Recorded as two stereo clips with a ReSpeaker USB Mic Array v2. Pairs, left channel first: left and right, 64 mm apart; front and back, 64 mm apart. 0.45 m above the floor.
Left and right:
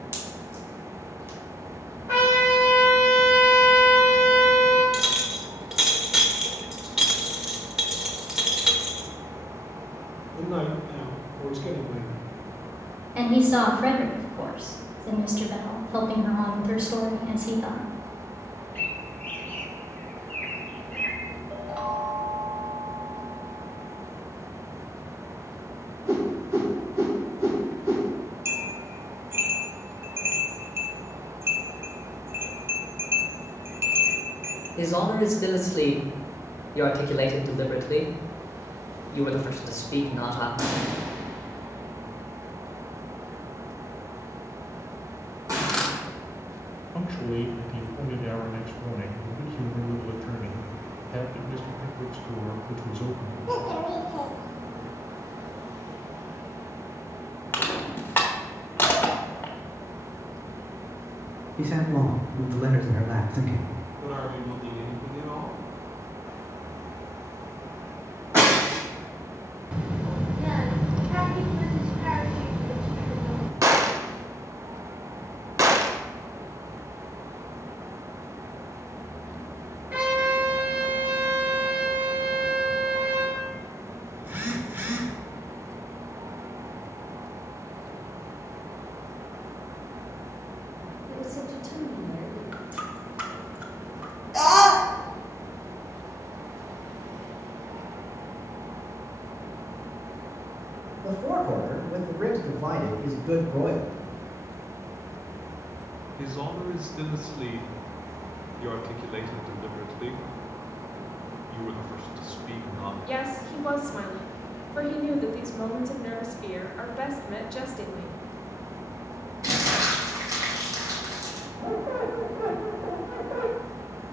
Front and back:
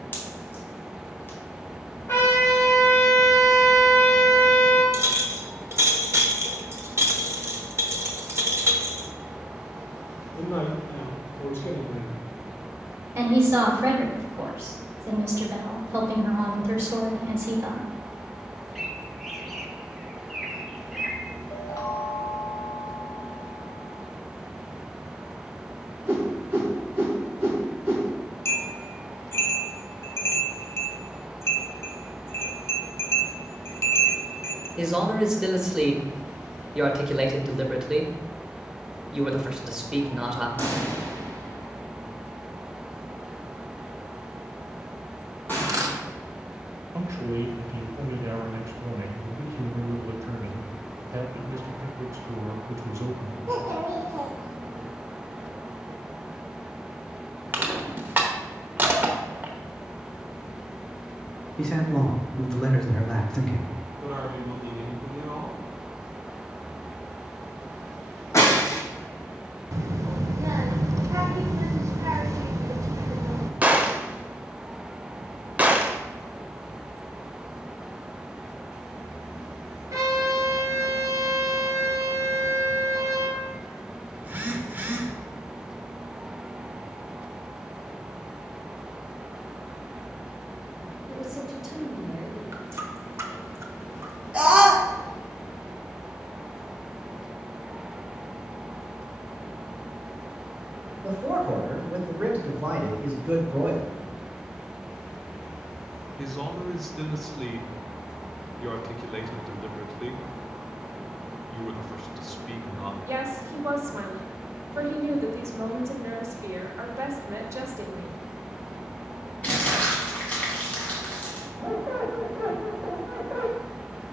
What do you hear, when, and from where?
0.1 s a pop: 50° right, 1.8 m
2.1 s a trumpet: 45° right, 3 m
4.9 s a clink: 170° right, 0.9 m
10.4 s a man speaking: straight ahead, 1.1 m
13.2 s a woman speaking: 145° right, 2 m
18.8 s a bird: 90° left, 1.0 m
21.5 s a chime: 15° right, 0.8 m
26.1 s a whoosh: 125° right, 1.8 m
28.4 s a bell: 40° right, 0.9 m
34.8 s a man speaking: 105° left, 1.1 m
40.6 s a pop: 60° right, 2.5 m
45.6 s a dropped coin: 175° left, 1.0 m
46.9 s a man speaking: 165° left, 1.4 m
53.5 s a child speaking: 165° right, 1.0 m
57.5 s crushing: 135° left, 1.0 m
61.6 s a man speaking: 70° right, 1.2 m
64.0 s a man speaking: 145° right, 1.2 m
68.3 s breaking glass: 40° right, 3 m
69.7 s a child speaking: 160° right, 0.6 m
73.6 s a gunshot: 120° right, 0.6 m
79.9 s a trumpet: 150° right, 2.0 m
84.2 s a phone buzzing: 135° right, 0.7 m
91.1 s a woman speaking: 95° right, 2 m
92.5 s a running tap: 150° right, 1.0 m
94.3 s a scream: 175° right, 1.3 m
101.0 s a man speaking: 125° right, 1.7 m
106.2 s a man speaking: 90° right, 0.8 m
113.1 s a woman speaking: 165° left, 1.1 m
119.4 s crumpling: 65° right, 2.5 m
121.6 s a squeak: 105° right, 2 m